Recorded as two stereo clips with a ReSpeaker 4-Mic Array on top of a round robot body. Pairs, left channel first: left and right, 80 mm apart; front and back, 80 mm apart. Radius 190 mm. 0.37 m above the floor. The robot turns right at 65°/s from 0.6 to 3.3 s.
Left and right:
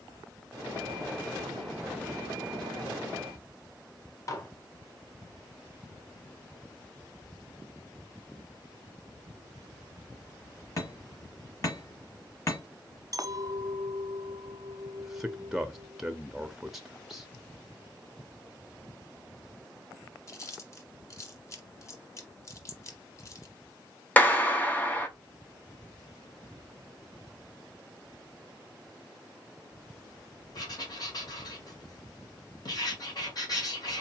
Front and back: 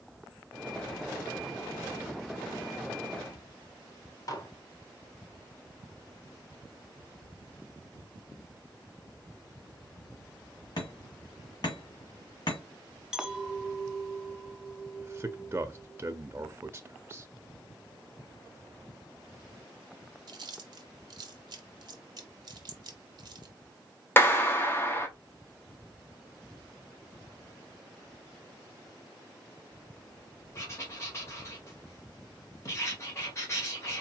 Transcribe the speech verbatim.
Thick dust deadened our footsteps.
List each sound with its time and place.
4.3 s dishes clattering: 45° left, 1.4 m
10.8 s hammering: 35° left, 1.8 m
13.1 s a clink: 100° right, 0.9 m
15.0 s a man speaking: 170° right, 0.8 m
20.3 s chewing: 140° left, 1.0 m
24.2 s a clap: 35° left, 1.3 m
30.5 s writing: 55° left, 2.5 m